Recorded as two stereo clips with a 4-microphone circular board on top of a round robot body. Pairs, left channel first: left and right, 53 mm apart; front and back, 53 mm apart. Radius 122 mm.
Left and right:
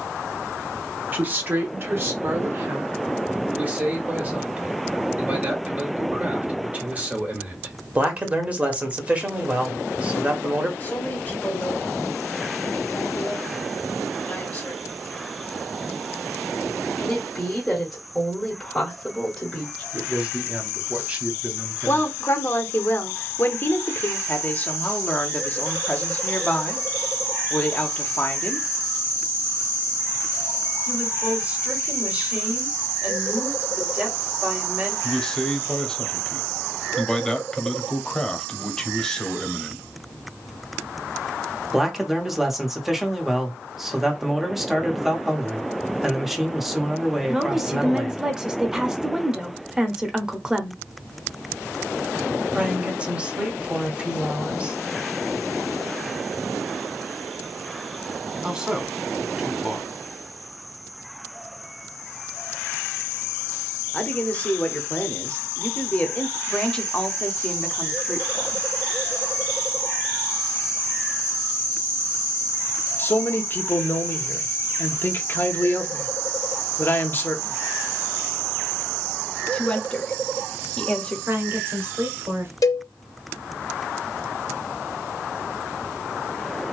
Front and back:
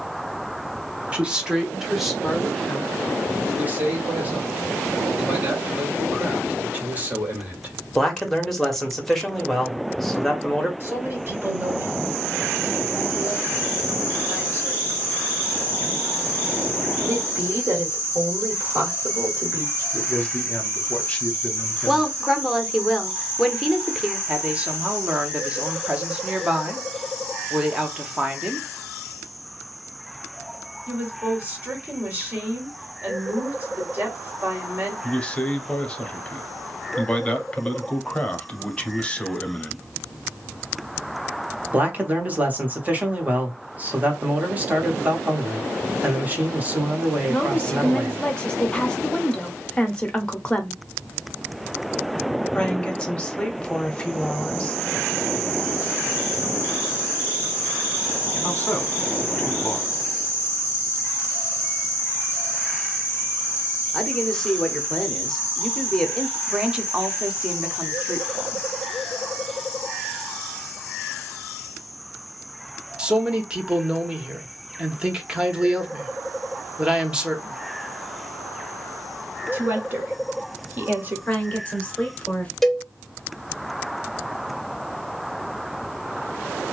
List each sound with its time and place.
1.1 s a woman speaking: 125° right, 1.2 m; by 2.9 s 80° right, 1.6 m
3.5 s a man speaking: 140° right, 1.9 m
8.0 s a man speaking: 80° right, 1.4 m
10.8 s a man speaking: 140° left, 2 m
17.0 s a woman speaking: 170° left, 1.5 m
19.9 s a man speaking: 45° right, 1.2 m
21.9 s a woman speaking: 95° left, 1.0 m
24.3 s a woman speaking: 125° left, 1.1 m
30.9 s a woman speaking: 145° right, 2.0 m
35.0 s a man speaking: 30° left, 1.0 m
41.7 s a man speaking: 170° right, 1.2 m
47.3 s a woman speaking: 35° right, 0.8 m
52.5 s a woman speaking: 50° right, 1.1 m
58.4 s a man speaking: 30° right, 1.1 m
63.9 s a man speaking: 60° left, 0.9 m
66.5 s a woman speaking: 135° left, 0.9 m
73.0 s a man speaking: 115° left, 1.1 m
79.5 s a woman speaking: 150° left, 1.3 m
81.3 s a woman speaking: 65° right, 1.5 m
82.6 s a cowbell: 85° left, 0.6 m